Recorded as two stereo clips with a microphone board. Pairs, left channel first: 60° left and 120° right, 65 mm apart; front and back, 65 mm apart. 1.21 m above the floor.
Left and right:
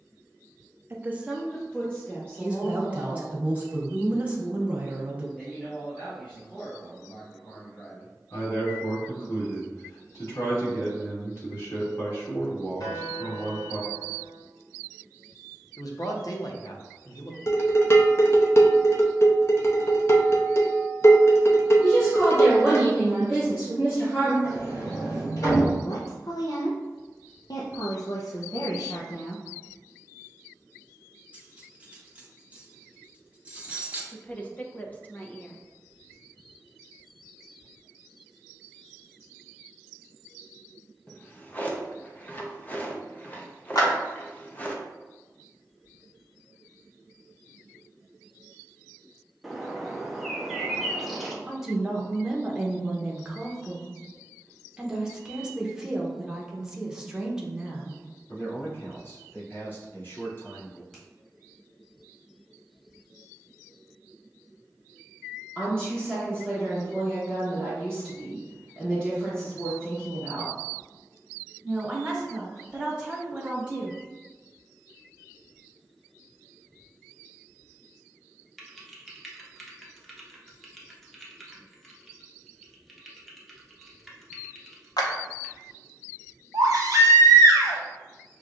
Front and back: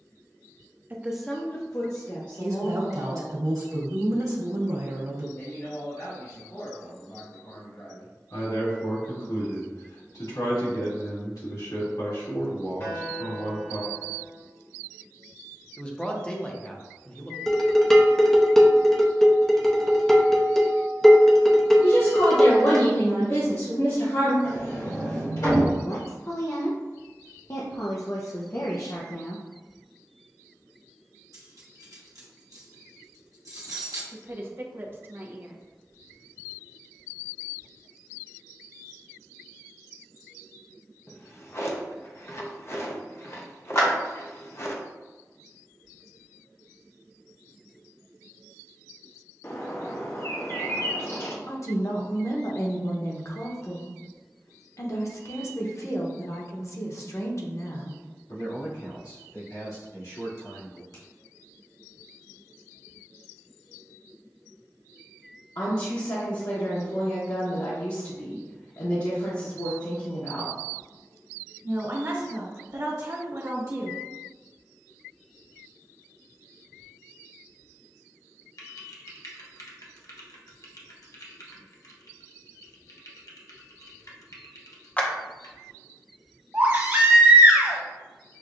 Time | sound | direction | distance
0.9 | a woman speaking | 140° right | 0.6 m
2.4 | a woman speaking | 170° left | 1.0 m
5.3 | a man speaking | 5° right | 1.9 m
8.3 | a man speaking | 15° left | 1.8 m
12.8 | a guitar | 50° left | 1.1 m
15.8 | a man speaking | 75° left | 0.7 m
17.5 | dishes clattering | 85° left | 0.6 m
21.8 | a woman speaking | 15° right | 1.6 m
24.4 | a sliding door | 25° left | 1.7 m
25.8 | a woman speaking | 40° left | 0.5 m
31.3 | cutlery clinking | 170° left | 1.0 m
34.1 | a woman speaking | 130° left | 0.6 m
41.1 | a drawer | 10° left | 0.6 m
43.8 | a clap | 35° left | 1.1 m
49.4 | a bird | 30° right | 0.7 m
51.5 | a woman speaking | 40° right | 0.8 m
58.3 | a man speaking | 5° left | 1.9 m
60.9 | a finger snap | 20° right | 1.7 m
65.5 | a woman speaking | 20° right | 0.9 m
71.6 | a woman speaking | 160° left | 1.3 m
78.6 | typing on a keyboard | 25° right | 0.8 m
85.0 | a clap | 65° left | 0.7 m
86.5 | a baby crying | 125° right | 1.0 m